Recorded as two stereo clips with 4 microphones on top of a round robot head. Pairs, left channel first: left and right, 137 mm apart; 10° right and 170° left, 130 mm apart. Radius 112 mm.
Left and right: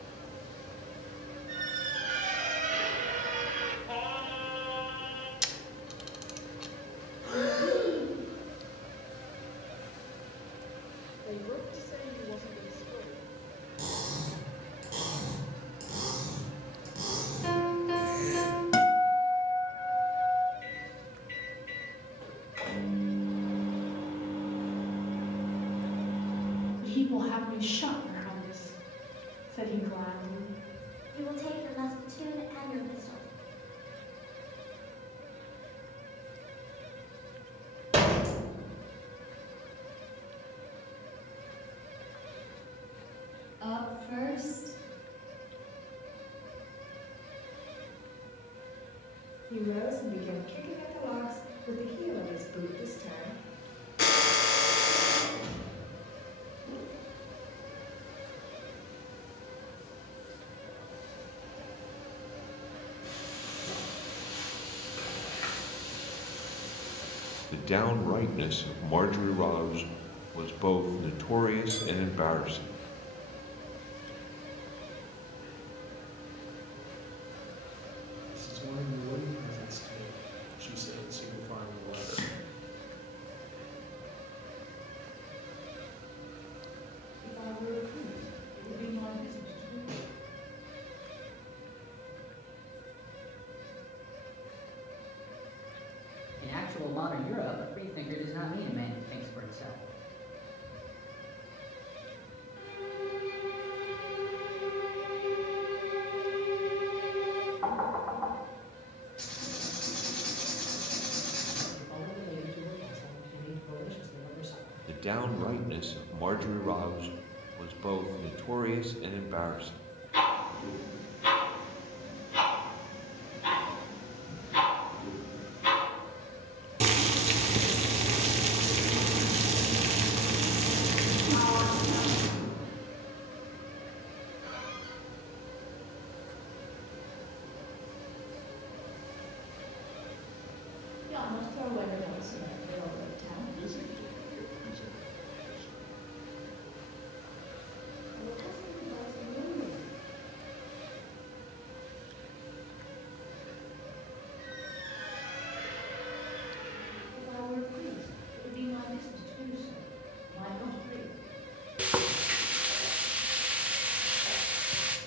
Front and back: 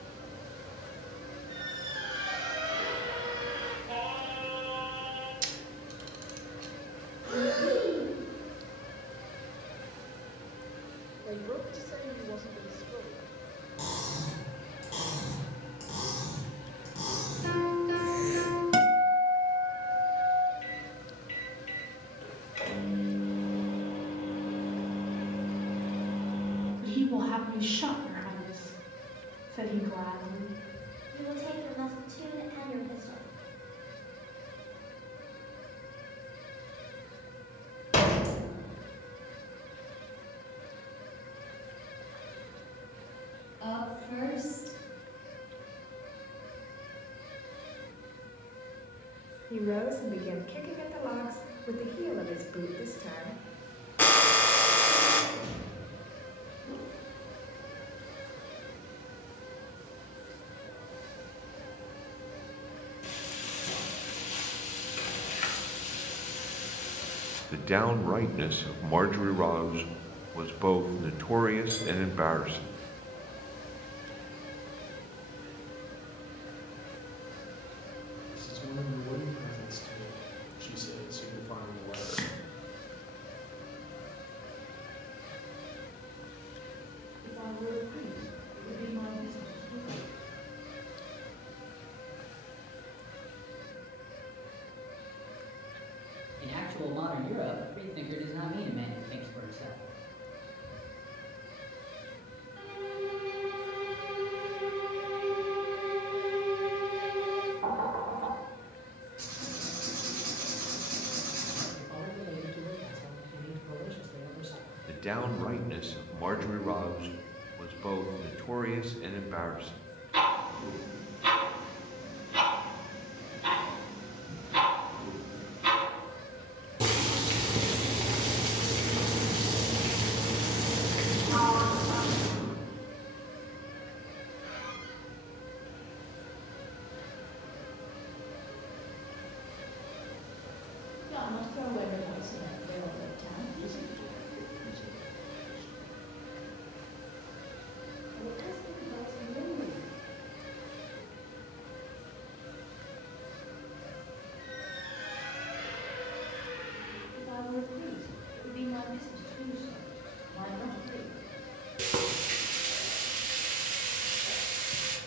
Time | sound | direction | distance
1.5 | a squeak | 125° right | 0.6 m
3.9 | singing | 170° right | 1.6 m
5.4 | a camera shutter | 175° right | 0.6 m
7.2 | breathing | 150° left | 2.5 m
11.2 | a woman speaking | 115° left | 0.8 m
13.8 | cutlery clinking | 60° right | 1.4 m
17.4 | a piano | 175° left | 3 m
18.7 | a guitar | 140° left | 0.7 m
20.6 | a microwave | 20° right | 1.4 m
26.8 | a woman speaking | 125° left | 2 m
31.1 | a woman speaking | 160° left | 3.5 m
37.9 | a door slam | 40° right | 1.8 m
43.6 | a woman speaking | 55° right | 3 m
49.5 | a woman speaking | 60° left | 1.5 m
54.0 | a drill | 65° left | 0.6 m
55.3 | a whoosh | 140° right | 1.9 m
56.6 | a whoosh | 85° right | 1.6 m
63.0 | frying | 20° left | 0.7 m
67.5 | a man speaking | 100° left | 0.6 m
71.7 | dishes clattering | 130° right | 2.5 m
78.3 | a man speaking | 60° right | 0.8 m
81.9 | a whoosh | 75° left | 1.2 m
87.2 | a woman speaking | 125° left | 2.5 m
89.9 | a snare drum | 60° right | 1.4 m
96.4 | a man speaking | 155° left | 1.2 m
102.6 | a violin | 95° left | 1.9 m
107.6 | knocking | 165° right | 1.9 m
109.2 | writing | 170° left | 3.5 m
111.7 | a man speaking | 130° left | 1.4 m
114.9 | a man speaking | 110° right | 0.7 m
120.1 | ticking | 120° left | 2.5 m
126.8 | boiling | 120° right | 0.5 m
131.3 | a sliding door | 90° left | 0.9 m
134.4 | a squeak | 150° right | 2.5 m
141.1 | a woman speaking | 55° right | 1.4 m
143.6 | a man speaking | 170° right | 1.4 m
148.2 | a woman speaking | 105° left | 3 m
154.4 | a squeak | 50° right | 3 m
157.1 | a woman speaking | 50° right | 2.5 m
161.8 | frying | 170° right | 0.7 m